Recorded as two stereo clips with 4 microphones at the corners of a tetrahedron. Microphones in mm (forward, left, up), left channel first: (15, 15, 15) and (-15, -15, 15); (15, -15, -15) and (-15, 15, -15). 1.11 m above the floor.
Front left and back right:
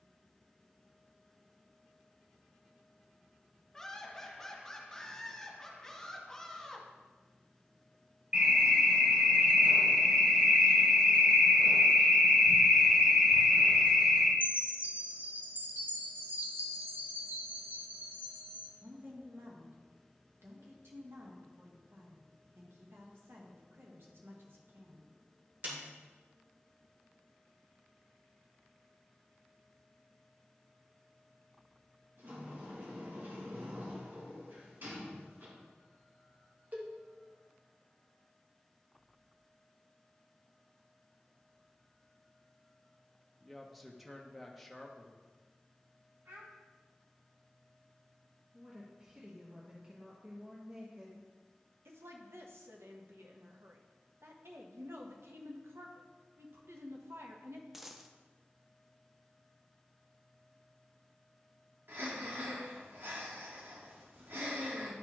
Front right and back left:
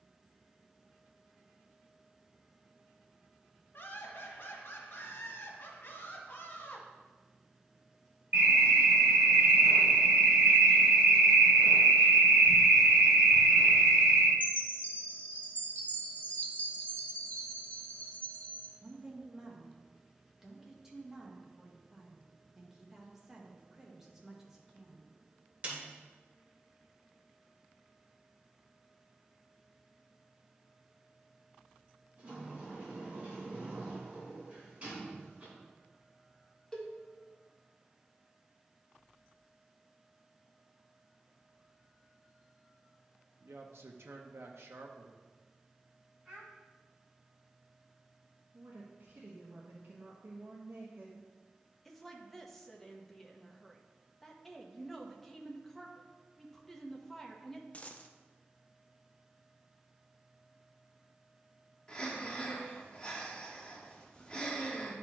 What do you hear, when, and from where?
3.7 s laughter: 35° right, 1.4 m
8.3 s an alarm: 165° left, 2.5 m
14.4 s a chime: 100° right, 0.8 m
18.8 s a woman speaking: 150° right, 1.4 m
25.6 s a snare drum: 175° right, 2.0 m
32.2 s a sliding door: 170° right, 3 m
36.7 s a cowbell: 115° right, 1.0 m
43.4 s a woman speaking: 130° left, 0.8 m
46.2 s a child speaking: 160° right, 3 m
48.5 s a woman speaking: 160° left, 1.2 m
51.9 s a woman speaking: 130° right, 1.0 m
57.7 s a dropped coin: 60° right, 0.5 m
61.9 s breathing: 115° right, 1.0 m